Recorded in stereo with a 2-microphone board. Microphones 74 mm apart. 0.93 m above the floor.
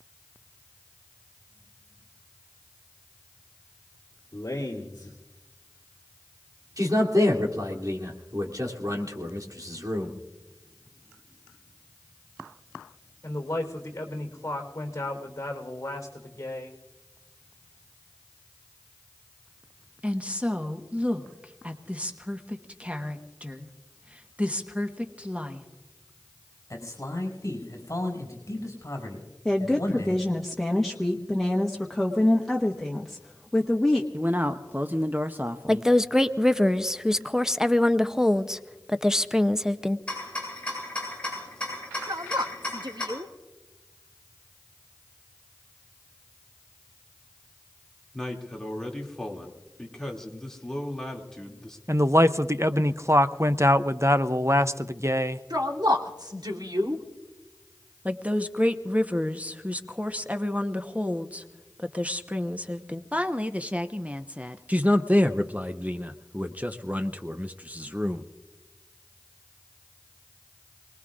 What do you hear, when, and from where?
4.3 s a man speaking: 45° left (ahead or behind), 2.5 m
6.8 s a man speaking: 50° right (ahead or behind), 3 m
13.2 s a man speaking: 45° left (ahead or behind), 3.5 m
20.0 s a woman speaking: 20° right (ahead or behind), 1.1 m
26.7 s a man speaking: 45° left (ahead or behind), 5 m
29.4 s a woman speaking: centre (ahead or behind), 1.1 m
34.1 s a man speaking: 25° right (ahead or behind), 0.6 m
35.7 s a woman speaking: 5° right (ahead or behind), 0.6 m
40.1 s a rattle: 15° left (ahead or behind), 8.5 m
42.1 s a woman speaking: 70° right (ahead or behind), 1.0 m
48.1 s a man speaking: 10° left (ahead or behind), 2.5 m
51.9 s a man speaking: 40° right (ahead or behind), 0.6 m
55.5 s a woman speaking: 70° right (ahead or behind), 2.5 m
58.0 s a woman speaking: 20° right (ahead or behind), 0.9 m
63.1 s a woman speaking: 15° right (ahead or behind), 0.5 m
64.7 s a man speaking: 20° right (ahead or behind), 0.6 m